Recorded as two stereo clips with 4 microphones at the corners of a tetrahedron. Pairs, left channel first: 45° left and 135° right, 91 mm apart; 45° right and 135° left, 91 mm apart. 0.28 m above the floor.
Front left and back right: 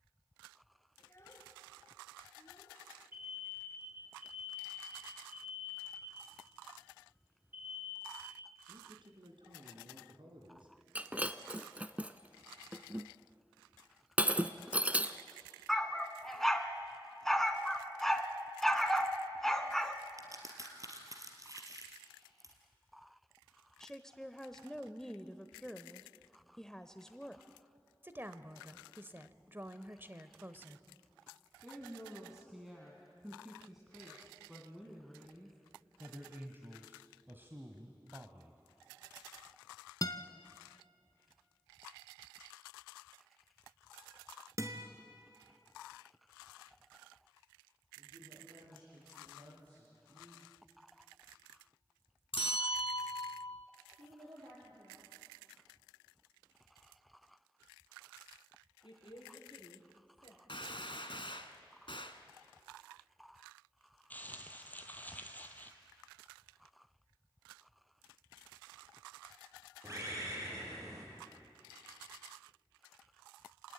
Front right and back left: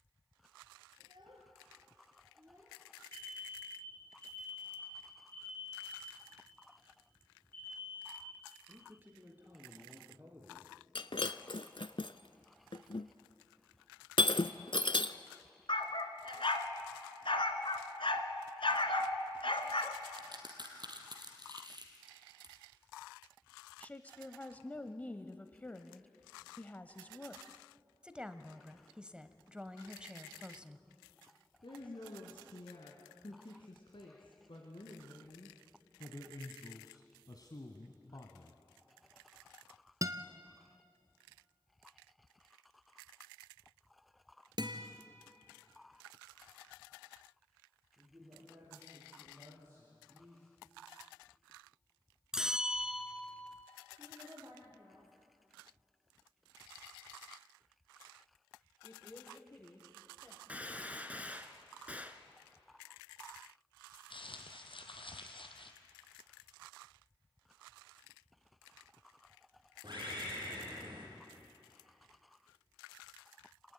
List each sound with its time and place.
1.0 s a child speaking: 105° left, 4 m; by 2.8 s 80° left, 3.5 m
3.1 s an alarm: 155° left, 6.5 m
8.7 s a man speaking: 155° right, 4 m
10.9 s breaking glass: 60° right, 0.7 m
15.7 s a dog barking: 40° right, 1.4 m
20.2 s a crack: 175° left, 3 m
23.8 s a woman speaking: 25° right, 0.9 m
28.0 s a woman speaking: 160° right, 1.1 m
31.6 s a woman speaking: 50° right, 3 m
36.0 s a man speaking: 75° right, 1.7 m
40.0 s a guitar: 90° left, 1.0 m
44.6 s a guitar: 170° left, 2.0 m
48.0 s a man speaking: 165° right, 8.5 m
52.3 s a bell: 55° left, 0.6 m
54.0 s a woman speaking: 165° right, 9.5 m
58.8 s a woman speaking: 15° left, 6 m
60.5 s a gunshot: 60° left, 1.3 m
64.1 s crumpling: 25° right, 1.9 m
69.8 s a bird: 170° left, 7 m